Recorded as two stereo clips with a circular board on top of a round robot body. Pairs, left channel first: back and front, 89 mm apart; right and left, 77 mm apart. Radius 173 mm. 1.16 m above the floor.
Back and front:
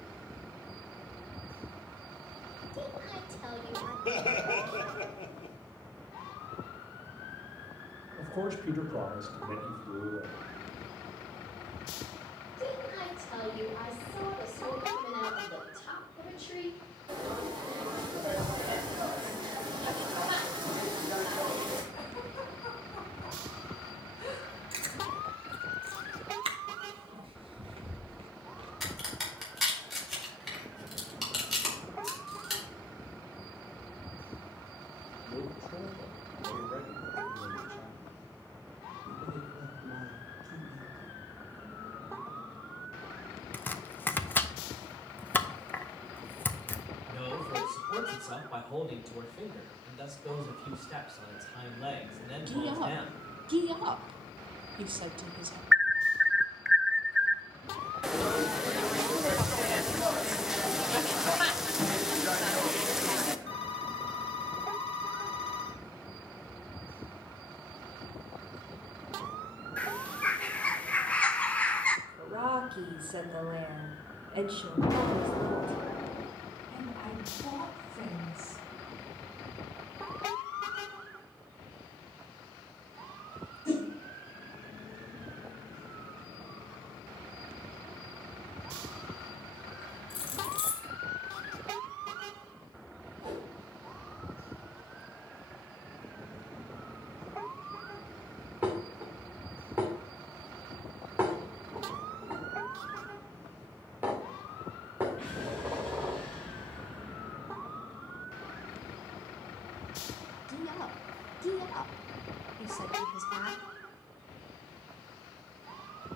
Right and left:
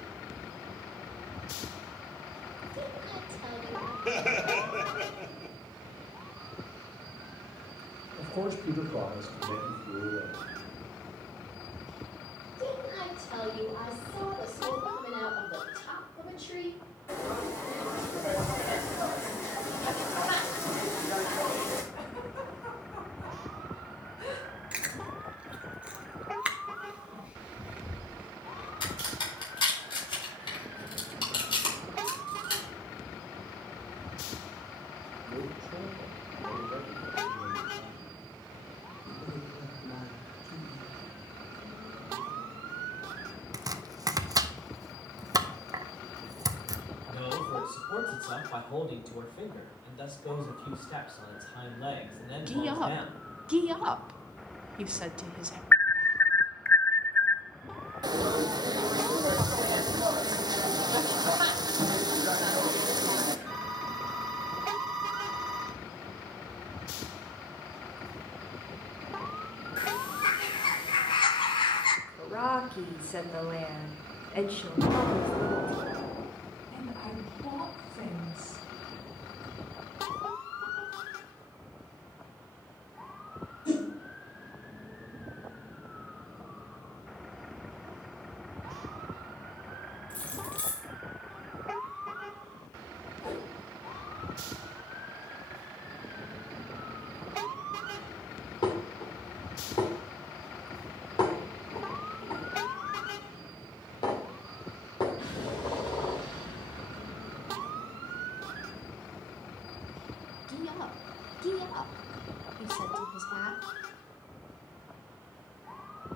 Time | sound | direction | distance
2.7 | a woman speaking | 70° left | 2.5 m
4.0 | laughter | straight behind | 1.9 m
8.2 | a man speaking | 50° left | 2 m
12.6 | a woman speaking | 120° right | 4.5 m
17.1 | frying | 30° right | 3.5 m
21.9 | a giggle | 130° right | 4 m
24.7 | chewing | 15° left | 1.0 m
28.8 | a crack | 90° right | 5 m
35.2 | a man speaking | 105° left | 1.1 m
39.1 | a man speaking | 40° right | 1.8 m
43.5 | chopping | 115° left | 1.1 m
47.1 | a man speaking | 85° right | 5 m
52.5 | a woman speaking | 15° left | 0.9 m
55.7 | an alarm | 80° right | 0.7 m
58.0 | frying | 85° left | 1.0 m
63.5 | a phone ringing | 175° left | 0.7 m
69.8 | a bird | 105° right | 0.5 m
72.1 | a woman speaking | 20° right | 1.8 m
74.8 | an explosion | 125° right | 1.3 m
76.7 | a woman speaking | 120° right | 5.5 m
83.7 | a whoosh | 115° right | 4 m
90.1 | keys jangling | 165° right | 1.1 m
93.2 | a whoosh | 35° right | 2.5 m
98.6 | dishes clattering | 70° right | 2.5 m
105.2 | an explosion | 105° right | 6 m
110.5 | a woman speaking | 125° right | 0.8 m